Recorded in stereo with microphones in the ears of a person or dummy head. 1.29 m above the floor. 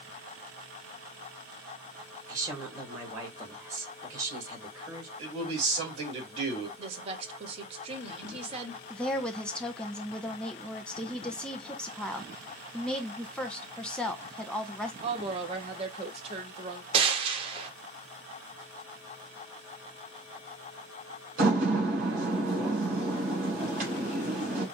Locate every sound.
2.3 s a woman speaking: 25° right (ahead or behind), 1.9 m
5.2 s a man speaking: 35° right (ahead or behind), 3.5 m
6.8 s a woman speaking: 35° right (ahead or behind), 1.5 m
8.9 s a woman speaking: 10° left (ahead or behind), 0.7 m
15.0 s a woman speaking: 40° right (ahead or behind), 0.9 m
16.9 s a gunshot: 35° right (ahead or behind), 0.9 m
21.4 s a door slam: 50° right (ahead or behind), 3 m